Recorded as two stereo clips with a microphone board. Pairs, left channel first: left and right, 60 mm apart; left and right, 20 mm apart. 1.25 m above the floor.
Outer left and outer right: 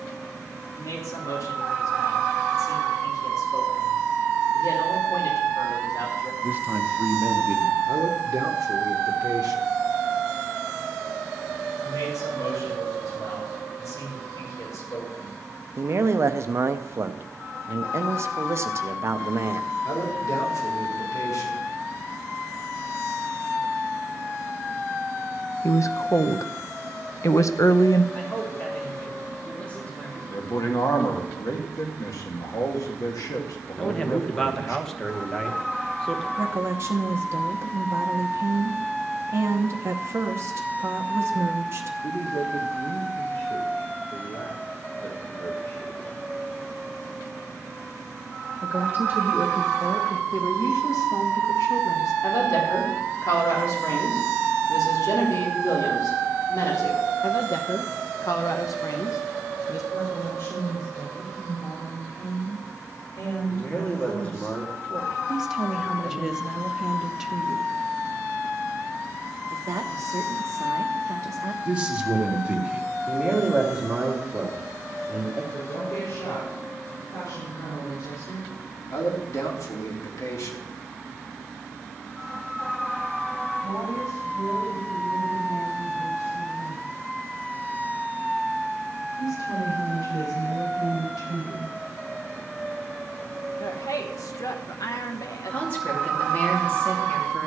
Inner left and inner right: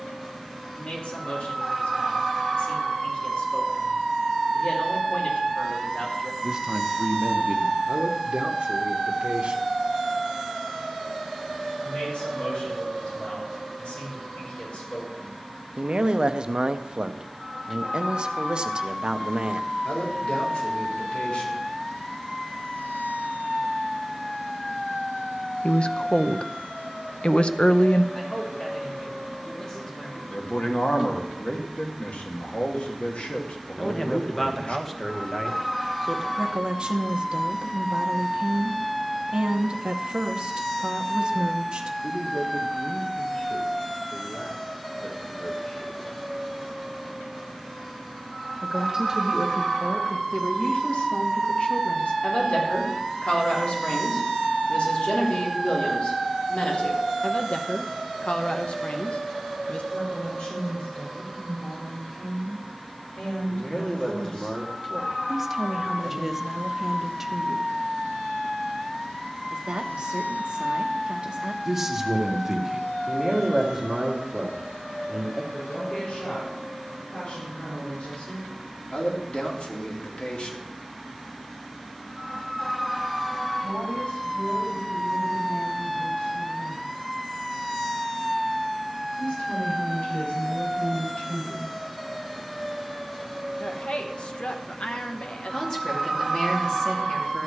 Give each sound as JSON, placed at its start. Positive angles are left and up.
{"t": 0.8, "sound": "a man speaking", "side_deg": 85, "distance_m": 3.0}
{"t": 6.4, "sound": "a man speaking", "side_deg": -30, "distance_m": 1.0}
{"t": 7.9, "sound": "a man speaking", "side_deg": -80, "distance_m": 0.9}
{"t": 11.8, "sound": "a man speaking", "side_deg": 75, "distance_m": 6.5}
{"t": 15.8, "sound": "a man speaking", "side_deg": -50, "distance_m": 0.7}
{"t": 19.8, "sound": "a man speaking", "side_deg": 75, "distance_m": 4.0}
{"t": 25.6, "sound": "a woman speaking", "side_deg": 65, "distance_m": 0.6}
{"t": 28.1, "sound": "a man speaking", "side_deg": 30, "distance_m": 3.0}
{"t": 30.3, "sound": "a man speaking", "side_deg": 80, "distance_m": 2.0}
{"t": 33.8, "sound": "a man speaking", "side_deg": 10, "distance_m": 1.3}
{"t": 36.4, "sound": "a woman speaking", "side_deg": -45, "distance_m": 0.8}
{"t": 42.0, "sound": "a man speaking", "side_deg": 75, "distance_m": 1.4}
{"t": 48.6, "sound": "a woman speaking", "side_deg": -35, "distance_m": 1.5}
{"t": 50.3, "sound": "a woman speaking", "side_deg": 80, "distance_m": 2.0}
{"t": 52.2, "sound": "a woman speaking", "side_deg": 80, "distance_m": 4.0}
{"t": 57.2, "sound": "a woman speaking", "side_deg": 70, "distance_m": 1.2}
{"t": 59.9, "sound": "a woman speaking", "side_deg": 75, "distance_m": 4.0}
{"t": 63.5, "sound": "a man speaking", "side_deg": 25, "distance_m": 2.5}
{"t": 65.3, "sound": "a woman speaking", "side_deg": -10, "distance_m": 1.1}
{"t": 69.5, "sound": "a woman speaking", "side_deg": -55, "distance_m": 0.9}
{"t": 71.6, "sound": "a man speaking", "side_deg": -20, "distance_m": 1.6}
{"t": 73.1, "sound": "a man speaking", "side_deg": -15, "distance_m": 1.9}
{"t": 75.5, "sound": "a woman speaking", "side_deg": 75, "distance_m": 6.0}
{"t": 78.9, "sound": "a man speaking", "side_deg": 70, "distance_m": 2.5}
{"t": 83.6, "sound": "a woman speaking", "side_deg": 65, "distance_m": 6.0}
{"t": 89.2, "sound": "a woman speaking", "side_deg": 85, "distance_m": 6.5}
{"t": 93.6, "sound": "a woman speaking", "side_deg": 65, "distance_m": 1.3}
{"t": 95.5, "sound": "a woman speaking", "side_deg": 30, "distance_m": 2.5}